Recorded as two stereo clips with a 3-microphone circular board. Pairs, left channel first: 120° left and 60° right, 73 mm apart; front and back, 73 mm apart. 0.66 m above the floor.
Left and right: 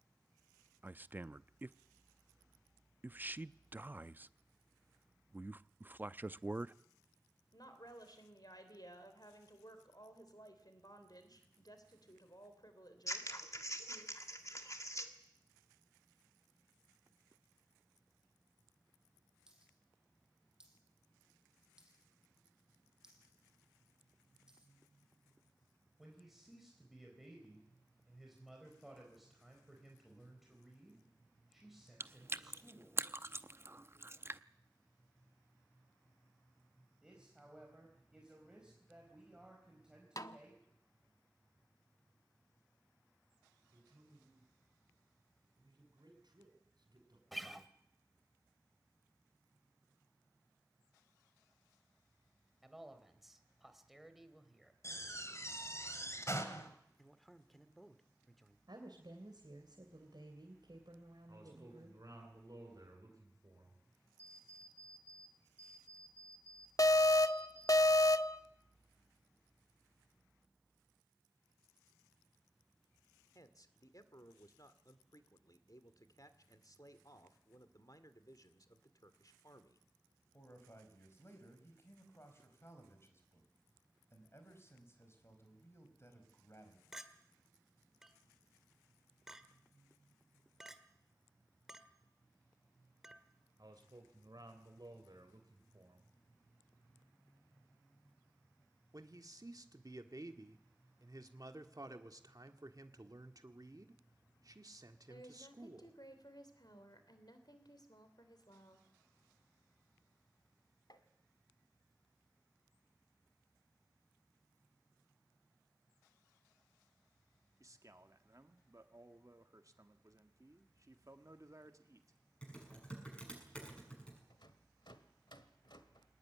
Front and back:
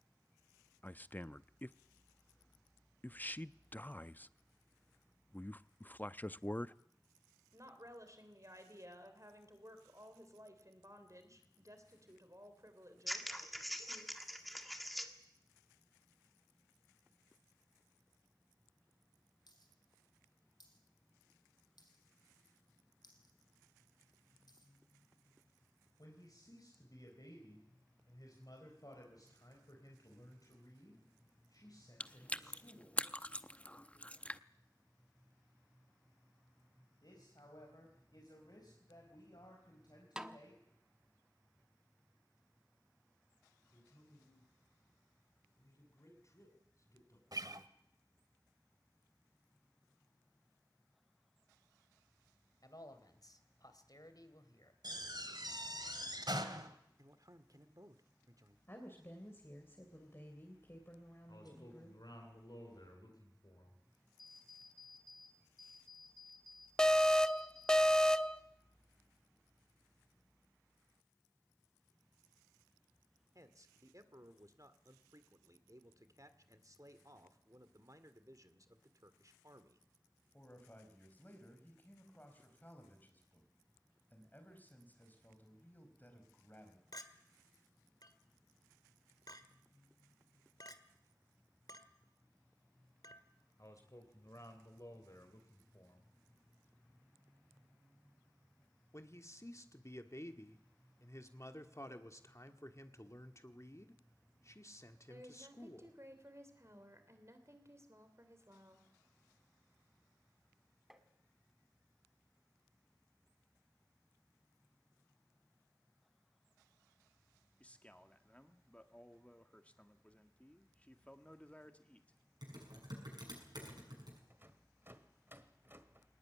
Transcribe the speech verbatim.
I stammered. If, if she dies, will you flash us word? Not relishing the idea of having to work all his life in bondage, destitute of all privileges, when he ceased to be a baby and his mother thought it was time for him to learn to read, she sent him to school. This, however, is a risk that we are content to take. It was a great trip. At all events, posterity will hear it. And what harm can it bode? Rejoined. I wish Ben was here, said little Davy, capering around the I was poking around below there, looking for him. Hence, the emperor was not unfrequently able to catch and slay off one of the minor divisions of the Turkish army. Four or five years later, he came across Rukalovich's book, and ever since has felt a real debt of gratitude. I was poking around below there, looking for him. When he ceased to be a baby, and his mother thought it was time for him to learn to read, she sent him to school. There is nothing too great for his power, and nothing too small for his love. She scowled at them, but although her stomach was empty, she felt no desire to eat.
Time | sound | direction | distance
0.8 | a man speaking | 35° right | 0.5 m
7.5 | a woman speaking | 140° left | 3.5 m
13.1 | scissors | 90° left | 1.9 m
19.5 | a dropped coin | 20° left | 5 m
26.0 | a man speaking | 25° left | 4 m
32.0 | chewing | 55° right | 0.7 m
37.0 | a man speaking | 20° left | 4 m
40.2 | a snare drum | 105° left | 1.0 m
43.7 | a man speaking | 45° right | 6 m
47.3 | a guitar | 150° right | 1.2 m
52.6 | a man speaking | 25° left | 2.5 m
54.8 | a door slam | 165° left | 2 m
57.0 | a man speaking | 155° right | 1.6 m
58.7 | a woman speaking | 55° right | 3 m
61.3 | a man speaking | 25° right | 8.5 m
64.2 | an alarm clock | 10° right | 3 m
66.8 | an alarm | 80° left | 0.7 m
73.3 | a man speaking | 150° left | 1.9 m
80.3 | a man speaking | 65° left | 4.5 m
86.9 | a clink | 20° left | 1.7 m
93.6 | a man speaking | 35° right | 2.5 m
98.9 | a man speaking | 40° right | 1.5 m
105.1 | a woman speaking | 135° left | 3 m
110.9 | tapping | 95° left | 1.6 m
117.6 | a man speaking | 65° right | 1.7 m
122.4 | typing on a keyboard | 165° right | 7 m
124.3 | a rattle | 120° left | 1.4 m